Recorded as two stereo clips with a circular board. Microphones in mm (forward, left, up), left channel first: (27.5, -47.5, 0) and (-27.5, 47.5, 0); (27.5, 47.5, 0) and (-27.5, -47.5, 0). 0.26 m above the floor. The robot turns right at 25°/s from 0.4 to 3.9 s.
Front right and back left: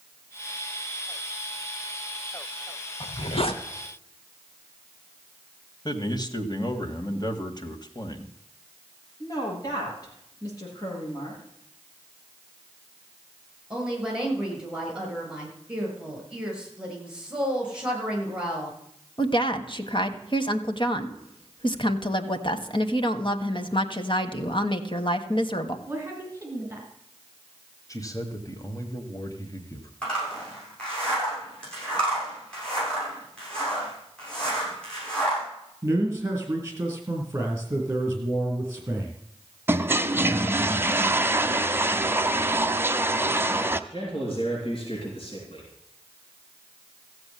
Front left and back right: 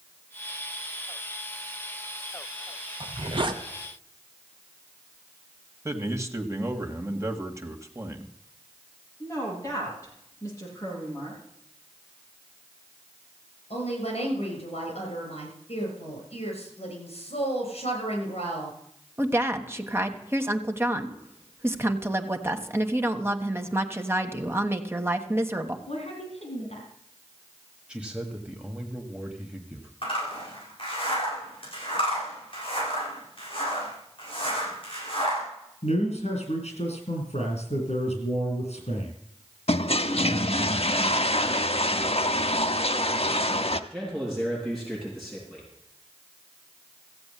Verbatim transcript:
Pitney, stooping over him, endeavored to explain. No doubt, Mister Crow remarked. Only when angry do I utter my fearful, ear-splitting, soul-shuddering growl. Oh, Dad, she cried, here's Uncle John, who's come to live with us, and if you don't love him as much as I do, I'll make your life miserable. We're having picnic with us. She said that the only reward he could give her. News has reached us from France that there is war with Spain. Gentle as Zarathustra to the sickly.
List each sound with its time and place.
3.0 s a zipper: 90° right, 1.3 m; by 3.6 s 75° right, 1.3 m
5.8 s a man speaking: 70° right, 1.6 m
9.2 s a woman speaking: straight ahead, 8 m
13.7 s a woman speaking: 40° left, 6 m
19.2 s a woman speaking: 60° right, 1.3 m
25.9 s a woman speaking: 55° left, 3.5 m
27.9 s a man speaking: 45° right, 1.4 m
30.0 s a zipper: 20° left, 9.5 m
35.8 s a man speaking: 50° left, 5 m
39.7 s a toilet flushing: 55° left, 0.6 m
43.9 s a man speaking: 30° right, 5.5 m